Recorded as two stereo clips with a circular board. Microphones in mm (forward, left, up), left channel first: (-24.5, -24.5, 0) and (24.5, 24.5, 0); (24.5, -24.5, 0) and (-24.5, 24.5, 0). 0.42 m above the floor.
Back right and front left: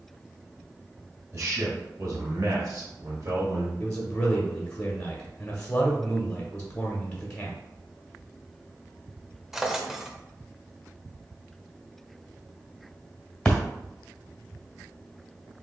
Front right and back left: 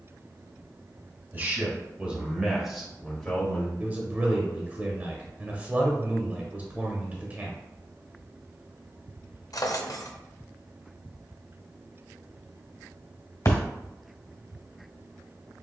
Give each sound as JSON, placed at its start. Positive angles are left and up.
{"t": 1.3, "sound": "a man speaking", "azimuth_deg": 80, "distance_m": 1.6}
{"t": 3.8, "sound": "a man speaking", "azimuth_deg": 170, "distance_m": 0.9}
{"t": 9.5, "sound": "a drawer", "azimuth_deg": -40, "distance_m": 0.5}
{"t": 13.4, "sound": "a splash", "azimuth_deg": -60, "distance_m": 1.7}